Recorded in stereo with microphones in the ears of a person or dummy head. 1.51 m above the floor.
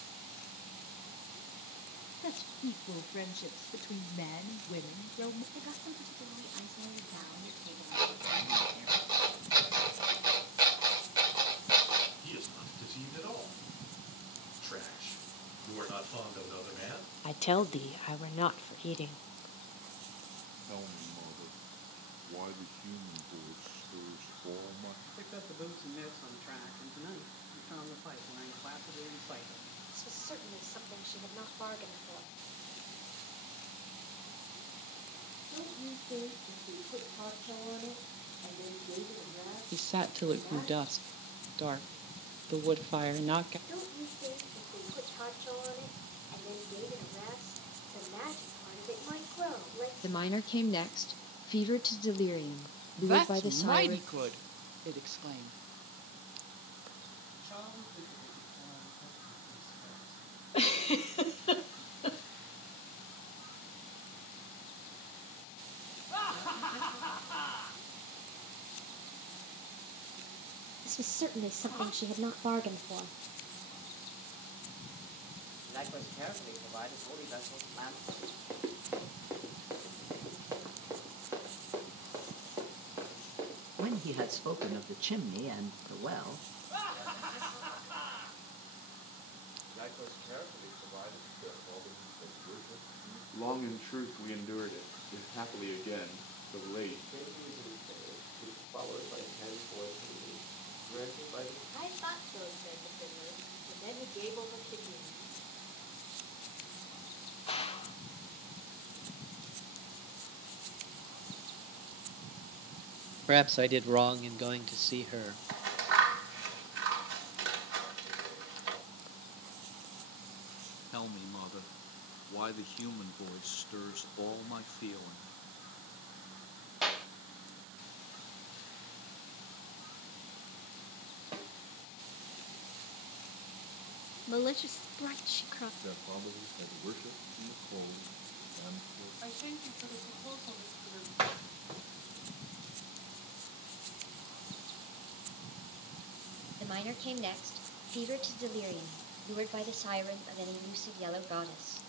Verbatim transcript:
Such equal friendships between men, women, romance. I got some particularly isolated down your table. He is not deceived at all. Trash. You are not fond of another man? I tell thee, I were not for eating. Tell me, mother, why the human voice stirs all my... Picked up the boots and mitts on the track, and tonight we found the pipe wearing placidly recycled. This was certainly something she had not bargained for. Don't you think if we put hot tar on it and then gave it a rest? He sat till it grew dusk, dark, the wood fire not... Don't you think if we put hot tar on it and then gave it a rest, the magic part of it might grow? Let's... The miner came next, fevered to delirium, lured by the siren. That's mighty good, it exclaimed. The child with difficulty climbed up the priest's fence. This was certainly something she had not bargained for. Likewise carefully provided holy vessels, lamps. When he had spoken of the chimney and the well, likewise carefully provided their followings of worship. Long in truth we endured it, if happily again, though late. Came to his repairs, which was followed by ten foretages, granted by the... I thought so, said the fiddler, and then he gave over kicking. Perhaps I did wrong in going to see her. Tell me, mother, why the human voice stirs all my feeling. Malicious sprite, she cried. Their fathers had worshipped in the cold and the... I thank you for the proposal, Mister Ruby. The miner came next, fevered to delirium, lured by the sirens of an elusive yellow goddess.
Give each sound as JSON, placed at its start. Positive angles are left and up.
{"t": 2.2, "sound": "a woman speaking", "side_deg": 50, "distance_m": 0.7}
{"t": 5.5, "sound": "a woman speaking", "side_deg": -60, "distance_m": 3.0}
{"t": 7.9, "sound": "an alarm clock", "side_deg": -25, "distance_m": 2.5}
{"t": 12.2, "sound": "a man speaking", "side_deg": -10, "distance_m": 8.0}
{"t": 17.2, "sound": "a woman speaking", "side_deg": 30, "distance_m": 0.5}
{"t": 20.7, "sound": "a man speaking", "side_deg": -55, "distance_m": 1.0}
{"t": 25.1, "sound": "a man speaking", "side_deg": -10, "distance_m": 2.5}
{"t": 29.9, "sound": "a woman speaking", "side_deg": -10, "distance_m": 5.0}
{"t": 35.5, "sound": "a woman speaking", "side_deg": -25, "distance_m": 5.0}
{"t": 39.7, "sound": "a woman speaking", "side_deg": -30, "distance_m": 0.9}
{"t": 43.7, "sound": "a woman speaking", "side_deg": -20, "distance_m": 6.5}
{"t": 50.0, "sound": "a woman speaking", "side_deg": 25, "distance_m": 0.6}
{"t": 53.0, "sound": "a woman speaking", "side_deg": -55, "distance_m": 0.7}
{"t": 57.3, "sound": "a man speaking", "side_deg": -15, "distance_m": 9.0}
{"t": 60.5, "sound": "a giggle", "side_deg": 30, "distance_m": 1.9}
{"t": 66.1, "sound": "laughter", "side_deg": 10, "distance_m": 3.0}
{"t": 70.8, "sound": "a woman speaking", "side_deg": -40, "distance_m": 1.0}
{"t": 75.7, "sound": "a man speaking", "side_deg": -20, "distance_m": 3.0}
{"t": 78.1, "sound": "running footsteps", "side_deg": -15, "distance_m": 3.5}
{"t": 83.8, "sound": "a man speaking", "side_deg": -70, "distance_m": 1.5}
{"t": 86.7, "sound": "laughter", "side_deg": -20, "distance_m": 7.5}
{"t": 89.7, "sound": "a man speaking", "side_deg": -25, "distance_m": 6.5}
{"t": 91.4, "sound": "a man speaking", "side_deg": -30, "distance_m": 5.5}
{"t": 93.3, "sound": "a man speaking", "side_deg": 10, "distance_m": 2.0}
{"t": 97.1, "sound": "a man speaking", "side_deg": 0, "distance_m": 4.0}
{"t": 101.7, "sound": "a woman speaking", "side_deg": -15, "distance_m": 5.5}
{"t": 107.5, "sound": "a gunshot", "side_deg": 30, "distance_m": 0.8}
{"t": 113.3, "sound": "a man speaking", "side_deg": -30, "distance_m": 0.5}
{"t": 115.5, "sound": "scissors", "side_deg": -65, "distance_m": 2.5}
{"t": 120.9, "sound": "a man speaking", "side_deg": 75, "distance_m": 0.8}
{"t": 126.8, "sound": "a clap", "side_deg": -5, "distance_m": 1.9}
{"t": 131.3, "sound": "a snare drum", "side_deg": -35, "distance_m": 3.0}
{"t": 134.3, "sound": "a woman speaking", "side_deg": 50, "distance_m": 0.5}
{"t": 135.8, "sound": "a man speaking", "side_deg": -80, "distance_m": 1.6}
{"t": 139.2, "sound": "a woman speaking", "side_deg": -15, "distance_m": 8.5}
{"t": 141.2, "sound": "a door slam", "side_deg": -35, "distance_m": 3.5}
{"t": 146.6, "sound": "a woman speaking", "side_deg": -30, "distance_m": 1.6}